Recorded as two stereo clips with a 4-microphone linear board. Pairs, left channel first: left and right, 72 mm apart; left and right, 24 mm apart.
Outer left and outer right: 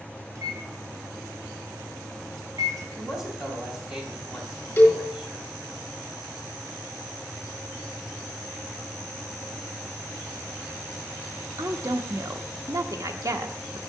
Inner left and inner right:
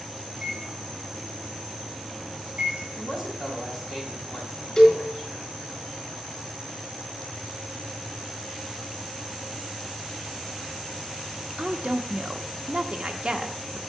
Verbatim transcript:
Who was it though I skated once? I'm pretty sure. I don't know. Nothing, I guess.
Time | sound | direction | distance
0.3 | a microwave | 50° right (ahead or behind) | 3.5 m
3.0 | a man speaking | 10° right (ahead or behind) | 3 m
4.8 | a cowbell | 25° left (ahead or behind) | 3 m
11.6 | a woman speaking | 50° right (ahead or behind) | 1.0 m